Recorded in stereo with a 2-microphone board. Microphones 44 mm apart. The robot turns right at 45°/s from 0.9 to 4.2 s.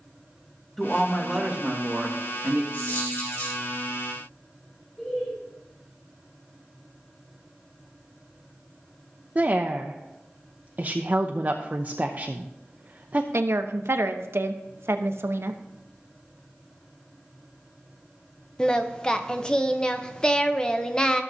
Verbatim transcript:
To all my letters, my lord, and it... There. And she held one up for inspection. That... And your Confederates did, said Miss Selena. Mocha and Chino, they're really nice.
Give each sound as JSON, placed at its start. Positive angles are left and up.
{"t": 0.8, "sound": "a woman speaking", "azimuth_deg": 175, "distance_m": 1.8}
{"t": 2.7, "sound": "a dropped coin", "azimuth_deg": 55, "distance_m": 4.5}
{"t": 5.0, "sound": "laughter", "side_deg": 20, "distance_m": 3.0}
{"t": 9.3, "sound": "a woman speaking", "side_deg": -35, "distance_m": 0.5}
{"t": 13.3, "sound": "a woman speaking", "side_deg": -65, "distance_m": 0.8}
{"t": 18.6, "sound": "singing", "side_deg": 20, "distance_m": 0.6}